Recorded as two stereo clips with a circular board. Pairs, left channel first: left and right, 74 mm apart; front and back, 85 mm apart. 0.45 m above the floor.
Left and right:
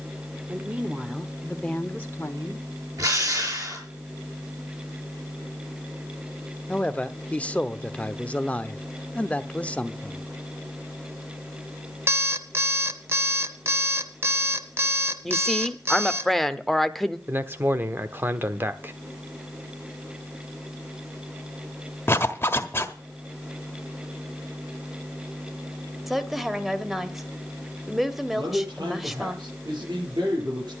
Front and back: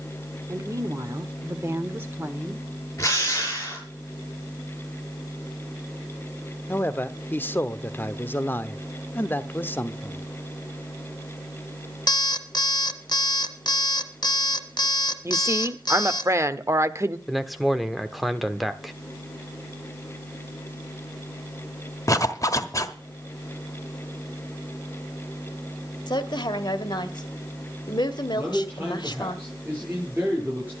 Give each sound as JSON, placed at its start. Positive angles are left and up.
{"t": 0.5, "sound": "a woman speaking", "azimuth_deg": -150, "distance_m": 1.8}
{"t": 3.0, "sound": "a drill", "azimuth_deg": -55, "distance_m": 7.5}
{"t": 6.7, "sound": "a man speaking", "azimuth_deg": 35, "distance_m": 0.8}
{"t": 12.1, "sound": "an alarm clock", "azimuth_deg": -35, "distance_m": 1.5}
{"t": 15.2, "sound": "a woman speaking", "azimuth_deg": 175, "distance_m": 0.9}
{"t": 17.3, "sound": "a man speaking", "azimuth_deg": -90, "distance_m": 1.1}
{"t": 22.1, "sound": "a zipper", "azimuth_deg": 40, "distance_m": 1.5}
{"t": 26.1, "sound": "a woman speaking", "azimuth_deg": -5, "distance_m": 1.8}
{"t": 28.3, "sound": "a man speaking", "azimuth_deg": -105, "distance_m": 8.5}